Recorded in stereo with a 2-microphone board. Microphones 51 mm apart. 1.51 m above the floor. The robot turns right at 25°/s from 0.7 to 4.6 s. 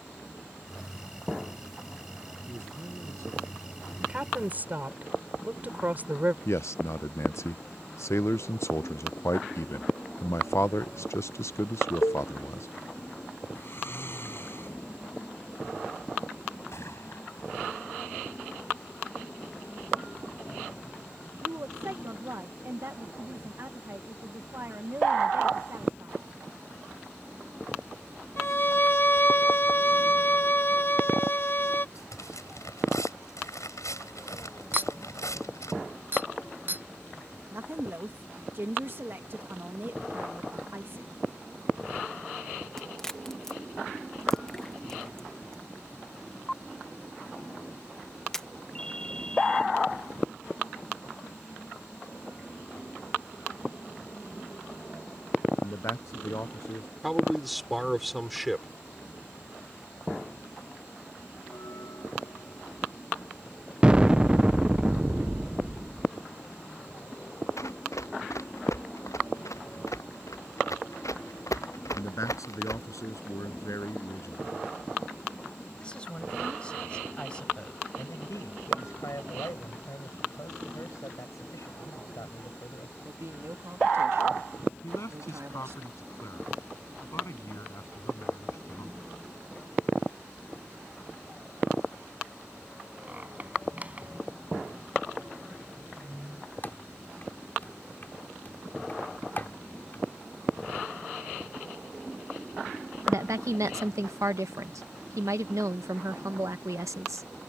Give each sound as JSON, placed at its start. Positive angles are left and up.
{"t": 2.5, "sound": "a man speaking", "azimuth_deg": -125}
{"t": 4.0, "sound": "a woman speaking", "side_deg": -20}
{"t": 6.5, "sound": "a man speaking", "side_deg": 60}
{"t": 12.0, "sound": "a cowbell", "side_deg": 55}
{"t": 13.6, "sound": "snoring", "side_deg": 50}
{"t": 16.7, "sound": "a gunshot", "side_deg": 60}
{"t": 21.4, "sound": "a woman speaking", "side_deg": -60}
{"t": 28.4, "sound": "a violin", "side_deg": 50}
{"t": 31.9, "sound": "tearing paper", "side_deg": 85}
{"t": 34.7, "sound": "a clink", "side_deg": -40}
{"t": 37.5, "sound": "a woman speaking", "side_deg": -45}
{"t": 42.8, "sound": "a crack", "side_deg": 10}
{"t": 48.8, "sound": "a ringtone", "side_deg": 20}
{"t": 55.6, "sound": "a man speaking", "side_deg": 70}
{"t": 57.0, "sound": "a man speaking", "side_deg": 0}
{"t": 61.4, "sound": "a bell", "side_deg": 85}
{"t": 63.8, "sound": "an explosion", "side_deg": -20}
{"t": 67.6, "sound": "running footsteps", "side_deg": 75}
{"t": 71.9, "sound": "a man speaking", "side_deg": 85}
{"t": 75.8, "sound": "a woman speaking", "side_deg": 20}
{"t": 78.0, "sound": "a man speaking", "side_deg": 80}
{"t": 83.0, "sound": "a woman speaking", "side_deg": -55}
{"t": 84.8, "sound": "a man speaking", "side_deg": 65}
{"t": 93.0, "sound": "a squeak", "side_deg": -30}
{"t": 96.6, "sound": "typing on a keyboard", "side_deg": 40}
{"t": 103.1, "sound": "a woman speaking", "side_deg": -75}